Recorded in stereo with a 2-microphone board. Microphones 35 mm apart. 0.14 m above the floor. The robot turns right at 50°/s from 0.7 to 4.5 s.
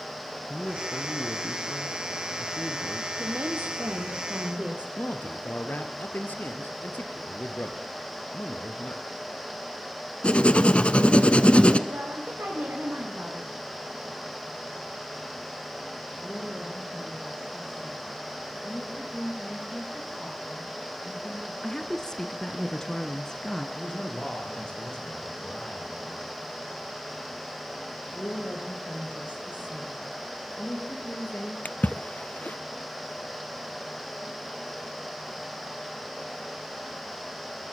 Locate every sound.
0.5 s a man speaking: 25° left, 2 m; by 3.1 s 145° left, 2 m
3.2 s a woman speaking: 100° right, 4.5 m; by 4.9 s 35° right, 4.5 m
5.0 s a man speaking: 65° left (ahead or behind), 3 m
10.2 s writing: 35° left (ahead or behind), 1.4 m
11.9 s a woman speaking: 80° right, 6 m
16.2 s a woman speaking: 10° left (ahead or behind), 7.5 m
21.6 s a woman speaking: 20° left (ahead or behind), 1.8 m
23.8 s a man speaking: 25° left (ahead or behind), 8 m
28.1 s a woman speaking: 65° left (ahead or behind), 7 m
31.6 s a splash: 55° left (ahead or behind), 0.6 m